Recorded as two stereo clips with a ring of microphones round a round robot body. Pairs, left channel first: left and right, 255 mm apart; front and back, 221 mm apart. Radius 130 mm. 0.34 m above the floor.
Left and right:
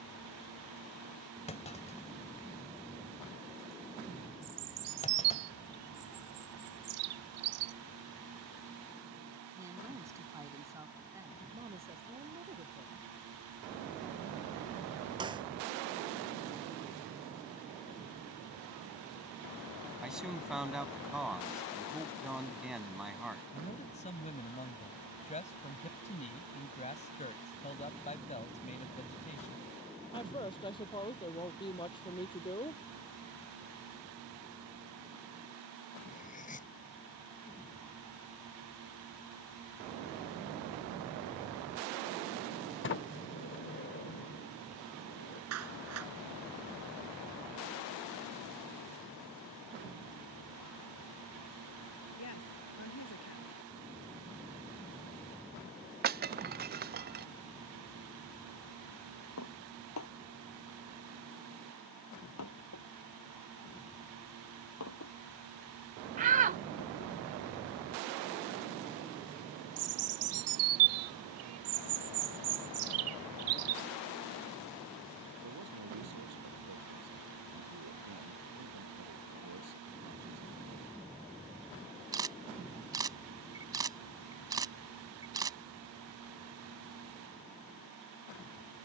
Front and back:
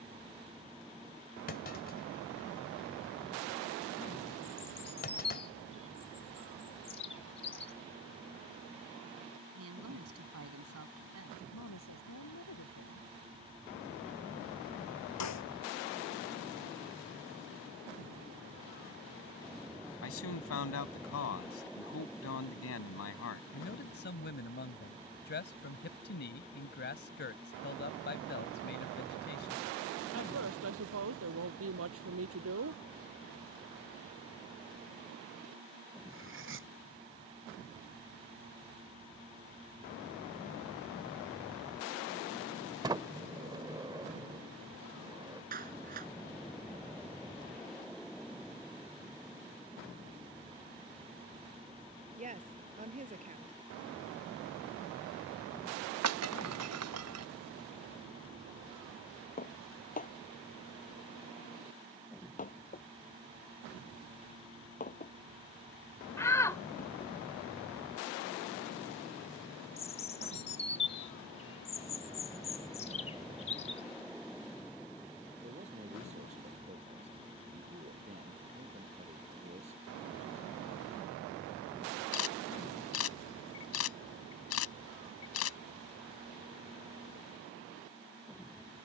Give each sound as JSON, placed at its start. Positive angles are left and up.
{"t": 1.5, "sound": "a clunk", "azimuth_deg": 30}
{"t": 4.4, "sound": "a bird", "azimuth_deg": -65}
{"t": 9.6, "sound": "a woman speaking", "azimuth_deg": -170}
{"t": 11.5, "sound": "a woman speaking", "azimuth_deg": -20}
{"t": 15.2, "sound": "a snare drum", "azimuth_deg": -15}
{"t": 20.0, "sound": "a man speaking", "azimuth_deg": 0}
{"t": 23.5, "sound": "a man speaking", "azimuth_deg": 30}
{"t": 30.1, "sound": "a woman speaking", "azimuth_deg": 160}
{"t": 36.0, "sound": "cutlery clinking", "azimuth_deg": 150}
{"t": 42.8, "sound": "a sliding door", "azimuth_deg": 115}
{"t": 45.5, "sound": "a clap", "azimuth_deg": -120}
{"t": 52.2, "sound": "a woman speaking", "azimuth_deg": 125}
{"t": 56.0, "sound": "breaking glass", "azimuth_deg": -145}
{"t": 59.4, "sound": "dishes clattering", "azimuth_deg": 55}
{"t": 66.2, "sound": "a shout", "azimuth_deg": -65}
{"t": 69.8, "sound": "a bird", "azimuth_deg": -65}
{"t": 75.4, "sound": "a man speaking", "azimuth_deg": -115}
{"t": 82.1, "sound": "a camera shutter", "azimuth_deg": -15}